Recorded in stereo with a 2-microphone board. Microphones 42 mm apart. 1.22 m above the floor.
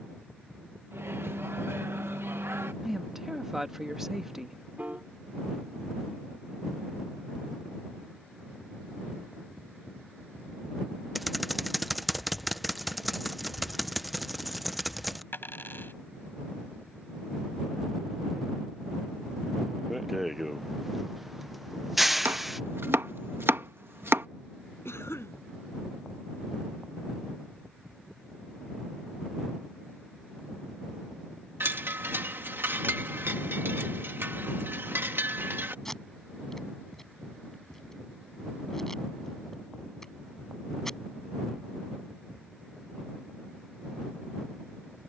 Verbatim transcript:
I am terrified for your safety. There you go.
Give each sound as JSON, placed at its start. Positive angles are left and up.
{"t": 0.9, "sound": "a microwave", "side_deg": -75}
{"t": 2.8, "sound": "a woman speaking", "side_deg": -10}
{"t": 4.8, "sound": "a piano", "side_deg": -40}
{"t": 11.2, "sound": "typing on a keyboard", "side_deg": 0}
{"t": 15.3, "sound": "a dropped coin", "side_deg": 60}
{"t": 19.9, "sound": "a rattle", "side_deg": -5}
{"t": 22.2, "sound": "chopping", "side_deg": -70}
{"t": 24.9, "sound": "a cough", "side_deg": 85}
{"t": 31.6, "sound": "a chime", "side_deg": -65}
{"t": 35.9, "sound": "tape being pulled", "side_deg": 10}